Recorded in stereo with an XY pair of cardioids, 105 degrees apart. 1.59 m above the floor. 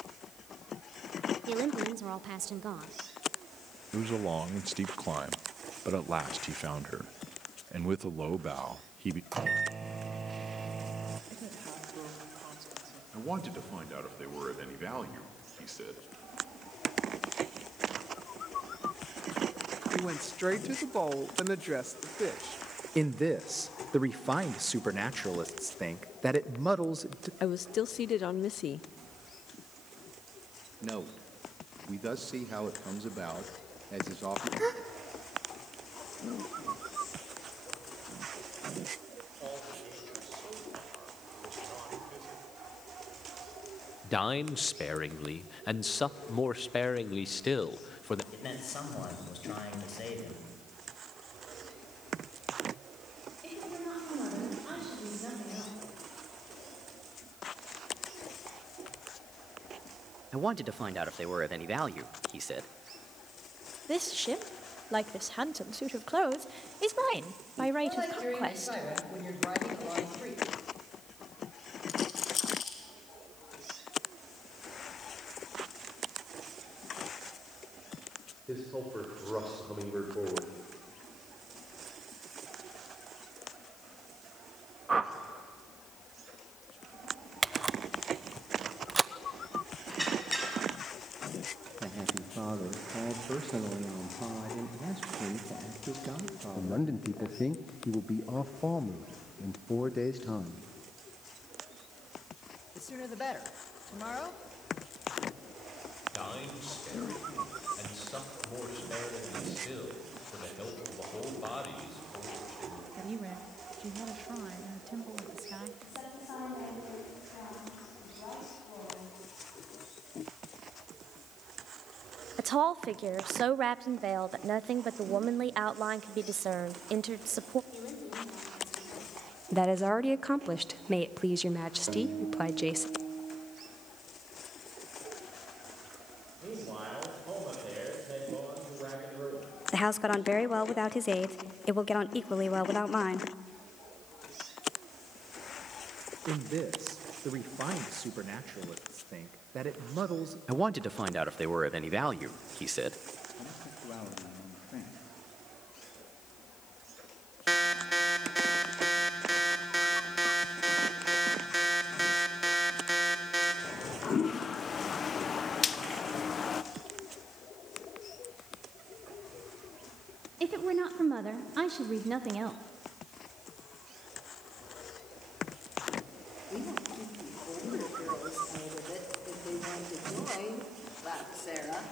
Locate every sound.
1.5 s a woman speaking: 65° right, 0.9 m
3.9 s a man speaking: 40° right, 0.5 m
9.3 s a microwave: 35° right, 0.6 m
11.3 s a woman speaking: 65° right, 3.5 m
13.1 s a man speaking: 25° right, 3 m
19.9 s a woman speaking: 10° right, 0.7 m
22.9 s a man speaking: 10° right, 0.9 m
27.4 s a woman speaking: 60° left, 0.5 m
30.8 s a man speaking: 30° right, 1.6 m
34.6 s a gasp: 15° right, 2 m
39.4 s a man speaking: 40° right, 5.5 m
44.0 s a man speaking: 30° left, 1.0 m
48.3 s a man speaking: 55° left, 6.5 m
53.4 s a woman speaking: 10° right, 7.5 m
60.3 s a man speaking: 30° right, 0.8 m
63.9 s a woman speaking: 10° right, 0.8 m
67.8 s a woman speaking: 10° left, 8.5 m
71.9 s a rattle: 55° left, 3 m
78.5 s a man speaking: straight ahead, 5 m
84.9 s a whoosh: 25° right, 2 m
87.4 s a camera shutter: 25° right, 0.8 m
89.9 s a squeak: straight ahead, 6.5 m
91.8 s a man speaking: 15° right, 2.5 m
96.5 s a man speaking: 20° left, 1.1 m
102.8 s a woman speaking: 25° left, 1.9 m
106.1 s a man speaking: 20° left, 8 m
113.0 s a woman speaking: 35° right, 2.5 m
115.8 s a woman speaking: 65° left, 9 m
122.4 s a woman speaking: 60° right, 0.7 m
127.7 s a woman speaking: 70° left, 6 m
129.5 s a woman speaking: 5° right, 0.9 m
131.9 s a guitar: 55° right, 5.5 m
136.4 s a man speaking: 30° right, 7 m
139.7 s a woman speaking: 25° left, 1.0 m
146.3 s a man speaking: 55° right, 1.4 m
150.5 s a man speaking: 20° right, 1.0 m
153.4 s a man speaking: 65° left, 3 m
157.5 s an alarm: 5° right, 3.5 m
163.6 s a toilet flushing: 45° left, 1.0 m
165.6 s frying: 40° left, 0.7 m
170.4 s a woman speaking: 30° right, 1.3 m
176.5 s a woman speaking: 20° left, 5.5 m